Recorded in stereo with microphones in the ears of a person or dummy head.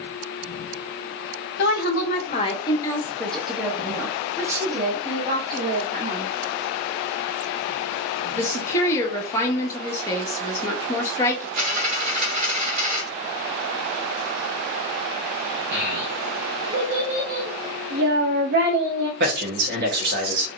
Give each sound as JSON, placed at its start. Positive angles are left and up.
{"t": 1.6, "sound": "a woman speaking", "side_deg": 60, "distance_m": 0.9}
{"t": 8.4, "sound": "a woman speaking", "side_deg": 15, "distance_m": 0.9}
{"t": 11.6, "sound": "a dropped coin", "side_deg": -45, "distance_m": 1.4}
{"t": 15.7, "sound": "a child speaking", "side_deg": -55, "distance_m": 0.6}
{"t": 19.2, "sound": "a man speaking", "side_deg": -60, "distance_m": 1.5}